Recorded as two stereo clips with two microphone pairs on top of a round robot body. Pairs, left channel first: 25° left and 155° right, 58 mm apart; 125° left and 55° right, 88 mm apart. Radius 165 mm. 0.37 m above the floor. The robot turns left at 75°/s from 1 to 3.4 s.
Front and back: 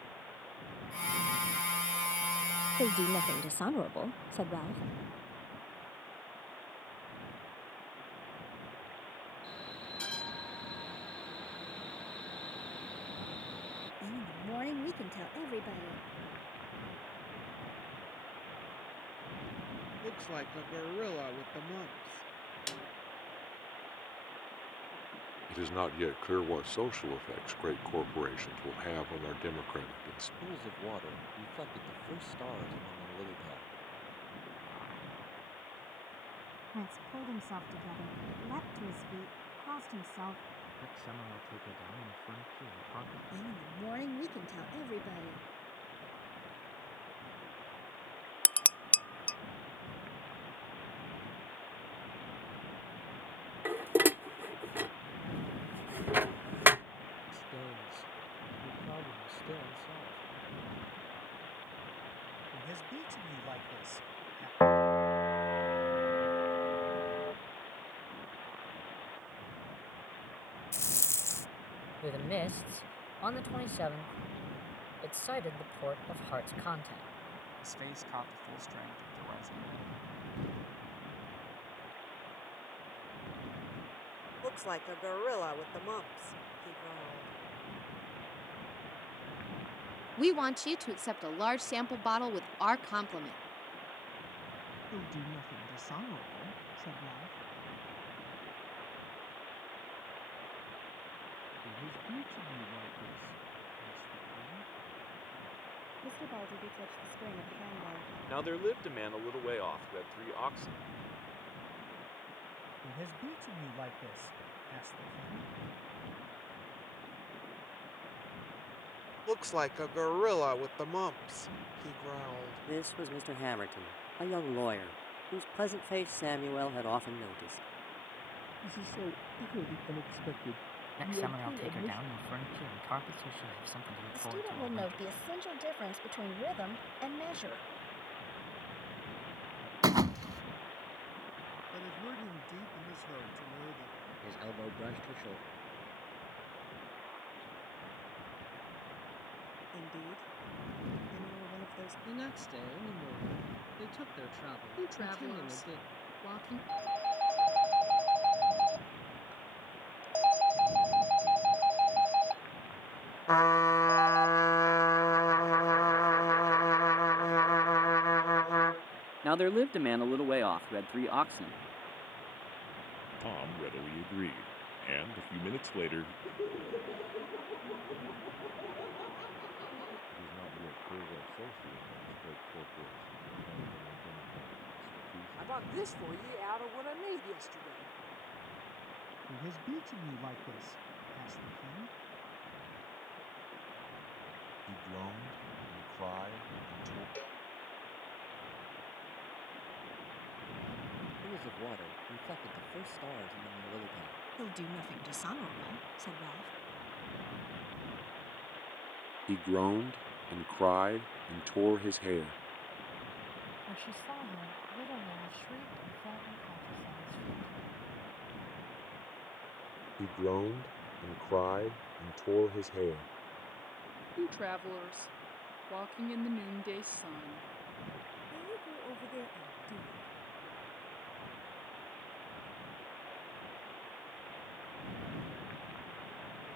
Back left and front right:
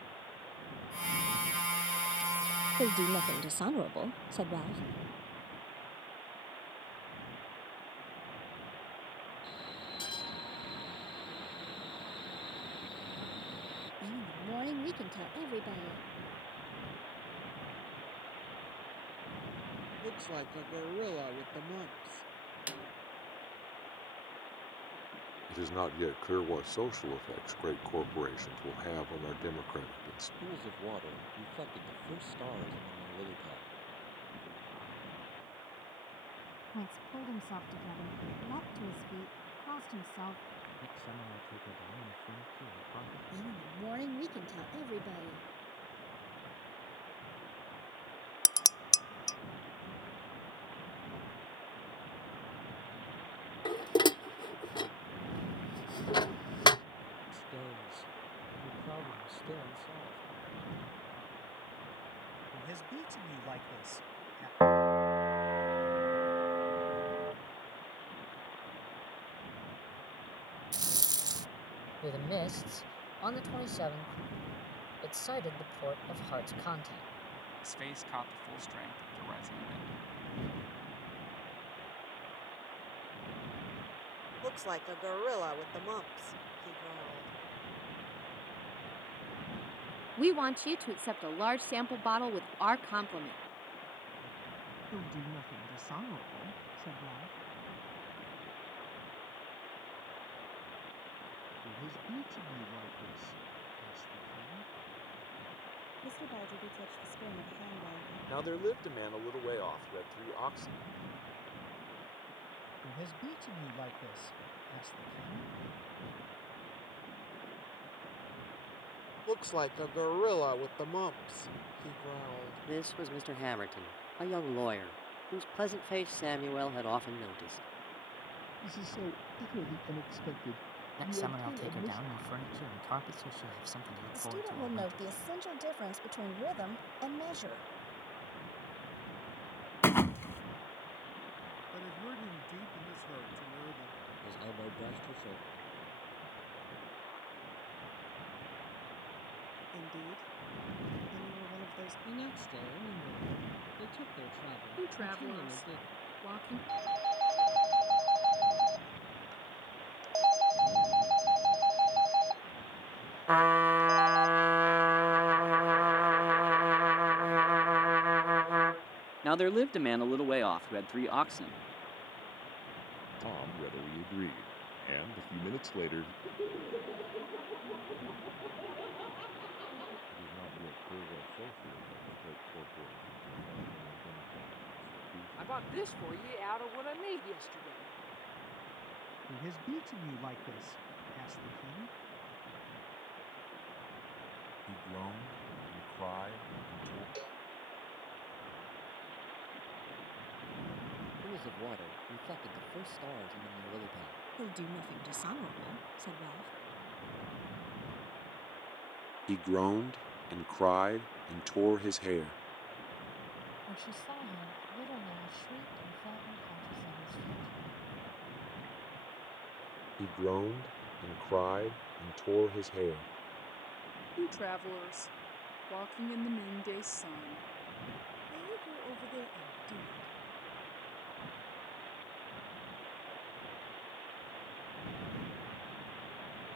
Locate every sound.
2.8 s a woman speaking: 10° left; by 4.8 s 35° right
9.4 s a bell: 95° left
14.0 s a woman speaking: 20° right
20.0 s a woman speaking: 45° right
22.7 s a snare drum: 35° right
25.5 s a man speaking: 90° left
30.4 s a man speaking: 55° right
36.7 s a woman speaking: 160° left
40.8 s a man speaking: 125° left
43.3 s a woman speaking: 10° right
48.5 s dishes clattering: 80° left
53.6 s dishes clattering: 155° left
57.3 s a man speaking: 30° left
62.5 s a man speaking: 110° right
64.6 s a piano: 5° right
70.7 s a rattle: 15° right
72.0 s a man speaking: 80° left
77.6 s a man speaking: 135° right
84.4 s a woman speaking: 10° right
90.2 s a woman speaking: 65° right
94.9 s a woman speaking: 25° left
101.6 s a man speaking: 100° right
106.0 s a woman speaking: 135° left
108.3 s a man speaking: 90° left
112.8 s a man speaking: 155° left
119.3 s a woman speaking: 110° left
122.7 s a man speaking: 45° left
128.6 s a man speaking: 80° left
131.0 s a man speaking: 90° right
134.1 s a woman speaking: 85° right
139.8 s a thud: 170° right
141.7 s a man speaking: 65° left
144.2 s a man speaking: 135° left
149.7 s a woman speaking: 20° right
152.1 s a man speaking: 115° left
154.8 s a woman speaking: 15° left
156.7 s a phone ringing: 90° right
163.3 s a trumpet: 10° left
169.2 s a man speaking: 140° right
173.2 s a man speaking: 75° left
176.2 s laughter: 45° left
180.1 s a man speaking: 60° left
185.4 s a woman speaking: 155° right
189.3 s a man speaking: 135° right
194.7 s a man speaking: 165° right
197.2 s a cowbell: 35° right
201.2 s a man speaking: 15° right
204.4 s a woman speaking: 65° right
209.3 s a man speaking: 115° right
213.7 s a woman speaking: 90° left
220.0 s a man speaking: 35° left
224.2 s a woman speaking: 170° left
228.3 s a woman speaking: 30° right